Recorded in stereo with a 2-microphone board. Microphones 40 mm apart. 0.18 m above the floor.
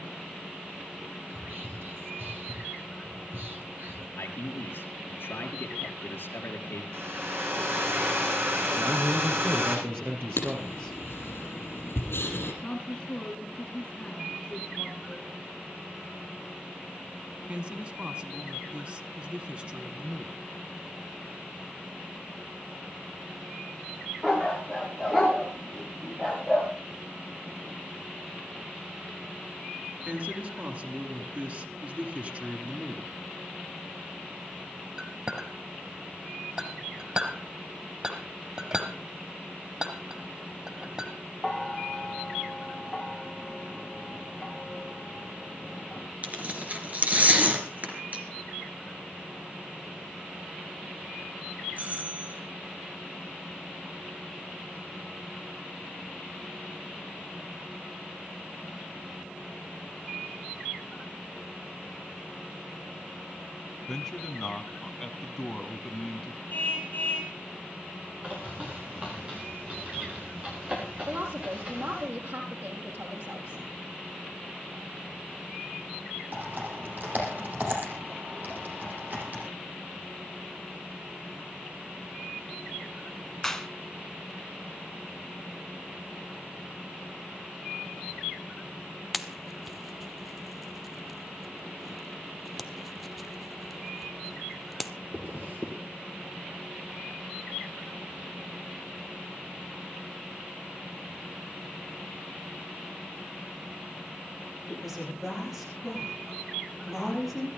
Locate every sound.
1.3 s whispering: 60° right (ahead or behind), 4 m
4.2 s a man speaking: 60° left (ahead or behind), 4 m
6.9 s a hair dryer: 80° right, 5.5 m
8.8 s a man speaking: 70° right (ahead or behind), 4 m
10.4 s writing: 70° left (ahead or behind), 7 m
12.6 s a woman speaking: 20° left (ahead or behind), 2.5 m
17.5 s a man speaking: 30° right (ahead or behind), 1.3 m
24.2 s a dog barking: 5° right (ahead or behind), 10 m
30.1 s a man speaking: 35° right (ahead or behind), 2.5 m
35.0 s a clink: 25° right (ahead or behind), 2.5 m
41.4 s a bell: 5° left (ahead or behind), 0.5 m
46.2 s tearing paper: 40° right (ahead or behind), 3.5 m
51.8 s a doorbell: 45° right (ahead or behind), 3 m
63.9 s a man speaking: 10° left (ahead or behind), 1.4 m
66.5 s a car horn: 45° left (ahead or behind), 6.5 m
68.2 s a bird: 30° right (ahead or behind), 8 m
71.1 s a woman speaking: 65° right (ahead or behind), 5 m
76.3 s typing on a keyboard: 50° right (ahead or behind), 7 m
83.4 s a clap: 5° left (ahead or behind), 1.8 m
89.1 s a pop: centre (ahead or behind), 0.9 m
95.1 s a zipper: 50° right (ahead or behind), 4 m
104.7 s a woman speaking: 5° right (ahead or behind), 9.5 m